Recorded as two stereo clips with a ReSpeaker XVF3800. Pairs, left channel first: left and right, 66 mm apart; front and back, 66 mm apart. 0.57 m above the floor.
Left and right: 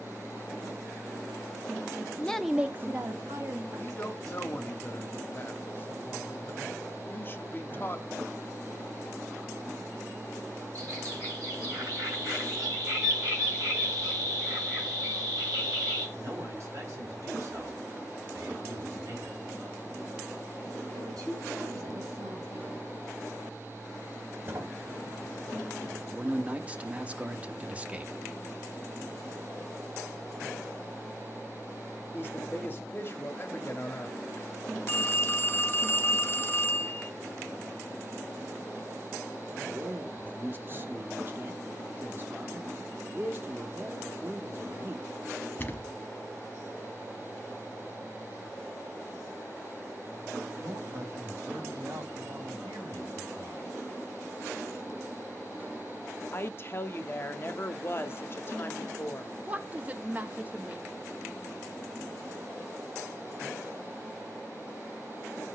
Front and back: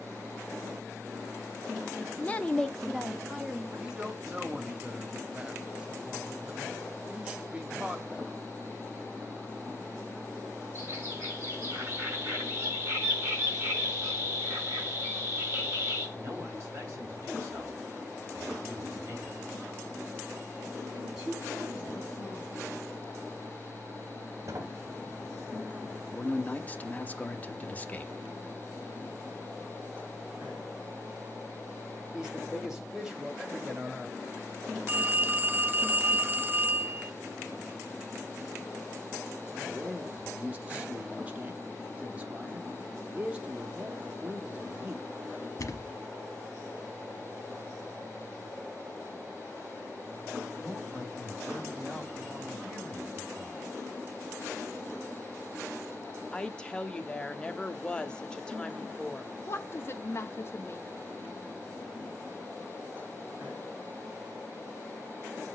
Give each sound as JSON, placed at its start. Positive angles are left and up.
{"t": 2.2, "sound": "a woman speaking", "azimuth_deg": 40, "distance_m": 0.7}
{"t": 3.8, "sound": "a man speaking", "azimuth_deg": 115, "distance_m": 0.8}
{"t": 10.8, "sound": "a bird", "azimuth_deg": -125, "distance_m": 5.0}
{"t": 16.2, "sound": "a man speaking", "azimuth_deg": -130, "distance_m": 5.0}
{"t": 20.9, "sound": "a woman speaking", "azimuth_deg": -110, "distance_m": 3.5}
{"t": 24.5, "sound": "a sliding door", "azimuth_deg": -140, "distance_m": 1.5}
{"t": 26.1, "sound": "a man speaking", "azimuth_deg": -40, "distance_m": 0.7}
{"t": 32.1, "sound": "a man speaking", "azimuth_deg": 100, "distance_m": 1.0}
{"t": 34.9, "sound": "a phone ringing", "azimuth_deg": 130, "distance_m": 0.7}
{"t": 39.7, "sound": "a man speaking", "azimuth_deg": -125, "distance_m": 1.1}
{"t": 45.6, "sound": "a thud", "azimuth_deg": 30, "distance_m": 0.9}
{"t": 50.6, "sound": "a man speaking", "azimuth_deg": -85, "distance_m": 2.5}
{"t": 56.3, "sound": "a woman speaking", "azimuth_deg": 70, "distance_m": 0.8}
{"t": 59.5, "sound": "a woman speaking", "azimuth_deg": -30, "distance_m": 0.9}